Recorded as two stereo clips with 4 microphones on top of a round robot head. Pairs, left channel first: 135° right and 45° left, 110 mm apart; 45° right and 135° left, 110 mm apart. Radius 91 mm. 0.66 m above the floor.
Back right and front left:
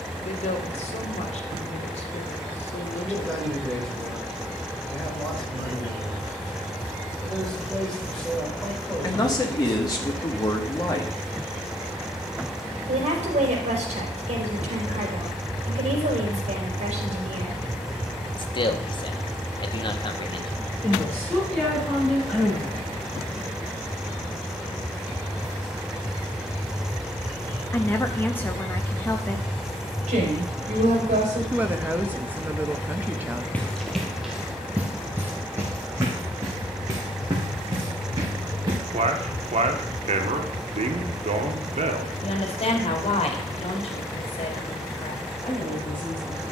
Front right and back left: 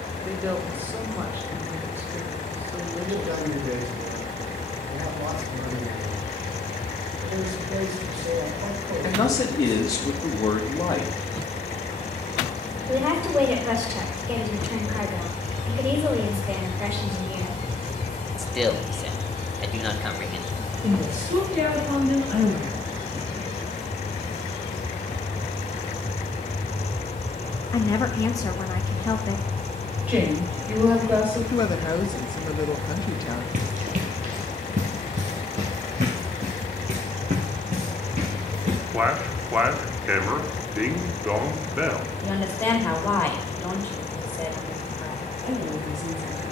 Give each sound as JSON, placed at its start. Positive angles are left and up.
{"t": 0.2, "sound": "a woman speaking", "azimuth_deg": -150, "distance_m": 2.0}
{"t": 3.0, "sound": "a man speaking", "azimuth_deg": 145, "distance_m": 4.0}
{"t": 9.0, "sound": "a man speaking", "azimuth_deg": -90, "distance_m": 1.5}
{"t": 12.9, "sound": "a woman speaking", "azimuth_deg": 70, "distance_m": 4.0}
{"t": 18.4, "sound": "a man speaking", "azimuth_deg": -135, "distance_m": 1.5}
{"t": 20.8, "sound": "a woman speaking", "azimuth_deg": 150, "distance_m": 8.0}
{"t": 27.7, "sound": "a woman speaking", "azimuth_deg": -75, "distance_m": 0.9}
{"t": 30.1, "sound": "a woman speaking", "azimuth_deg": 60, "distance_m": 3.5}
{"t": 31.5, "sound": "a woman speaking", "azimuth_deg": -20, "distance_m": 0.9}
{"t": 33.5, "sound": "running footsteps", "azimuth_deg": 145, "distance_m": 1.2}
{"t": 38.9, "sound": "a man speaking", "azimuth_deg": 60, "distance_m": 1.5}
{"t": 42.2, "sound": "a woman speaking", "azimuth_deg": -120, "distance_m": 2.0}
{"t": 45.4, "sound": "a woman speaking", "azimuth_deg": 150, "distance_m": 5.0}